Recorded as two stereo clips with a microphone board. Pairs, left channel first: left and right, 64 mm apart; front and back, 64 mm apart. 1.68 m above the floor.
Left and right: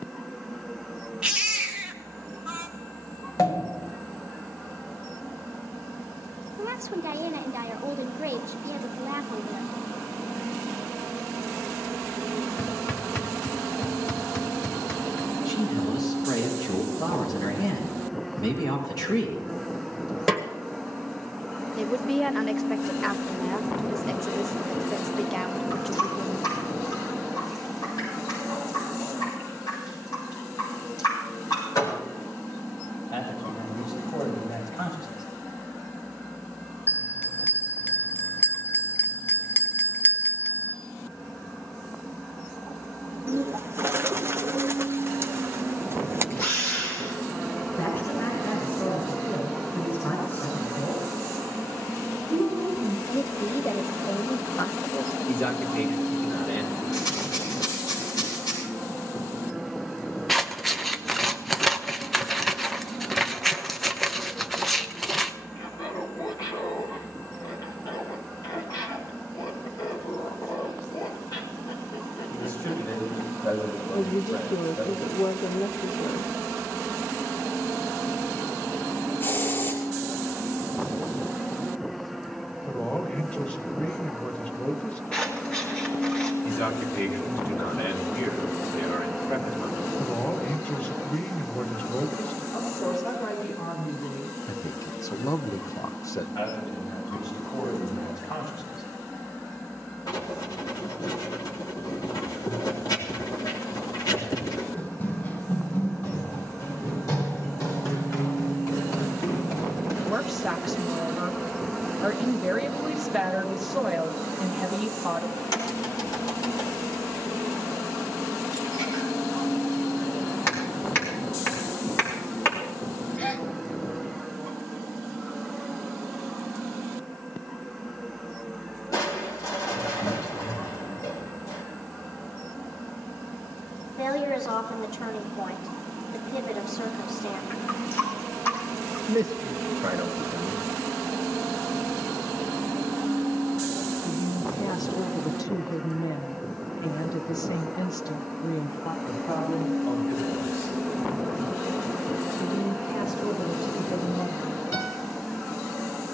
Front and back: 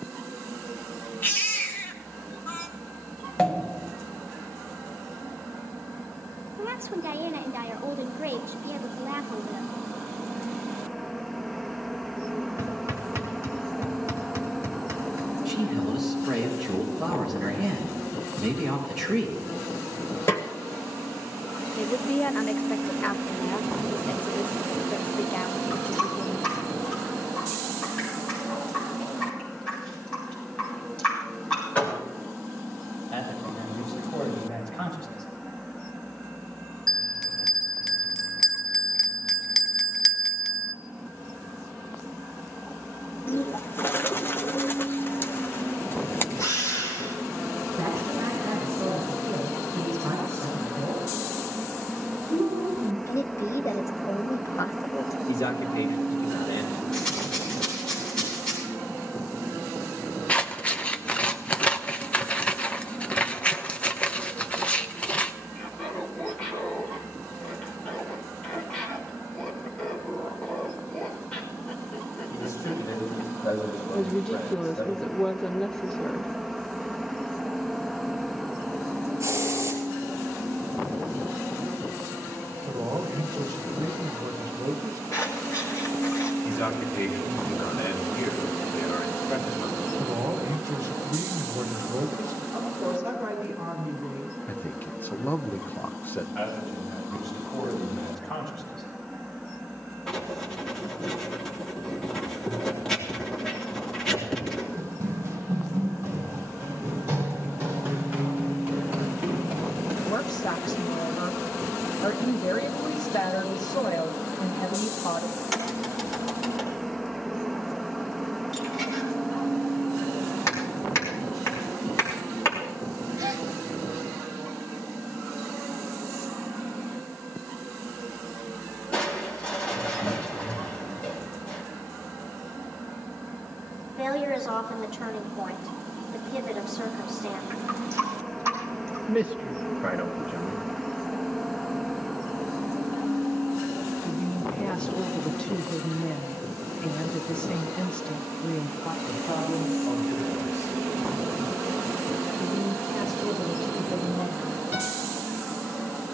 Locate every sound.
1.2 s a baby crying: 25° right, 1.4 m
3.4 s a pop: 75° left, 1.3 m
6.6 s a woman speaking: 130° right, 0.9 m
12.6 s hammering: 135° left, 3 m
15.4 s a man speaking: 100° left, 6.5 m
20.3 s a snare drum: straight ahead, 1.7 m
21.8 s a woman speaking: 15° left, 0.5 m
25.7 s a running tap: 75° left, 8.5 m
31.8 s a door slam: 65° left, 4.5 m
33.1 s a man speaking: 80° left, 8 m
36.9 s a bell: 80° left, 0.6 m
43.3 s a bird: 45° right, 0.6 m
46.4 s a drill: 40° left, 6.5 m
47.8 s a woman speaking: 140° left, 6 m
53.1 s a woman speaking: 40° left, 1.0 m
55.3 s a man speaking: 30° left, 2.5 m
56.9 s a rattle: 80° left, 7.5 m
60.3 s scissors: 10° left, 0.8 m
65.5 s laughter: 75° left, 6 m
72.3 s a man speaking: 40° left, 7.5 m
73.9 s a woman speaking: 80° left, 0.7 m
79.2 s a hiss: 140° left, 6 m
82.7 s a man speaking: 160° left, 1.7 m
85.1 s scissors: 25° left, 3.5 m
86.4 s a man speaking: 40° left, 3 m
90.0 s a man speaking: 150° left, 1.9 m
92.5 s a woman speaking: 120° left, 3.5 m
94.5 s a man speaking: 60° left, 0.7 m
96.3 s a man speaking: 85° left, 9 m
100.1 s writing: 80° left, 3 m
104.8 s running footsteps: 145° left, 4 m; by 110.3 s 110° left, 7.5 m
110.0 s a woman speaking: 5° right, 1.3 m
115.4 s a crack: 90° left, 4 m
120.5 s hammering: 45° left, 5 m
123.2 s a gasp: 155° left, 1.0 m
128.9 s crushing: 70° left, 2.5 m
134.0 s a woman speaking: 100° left, 3.5 m
137.5 s a running tap: 135° left, 5 m
139.1 s a man speaking: 100° right, 1.2 m
144.0 s a woman speaking: 75° left, 0.9 m
149.1 s a man speaking: 50° left, 9.5 m
152.4 s a woman speaking: 85° left, 7.5 m
154.7 s a guitar: 125° left, 5.5 m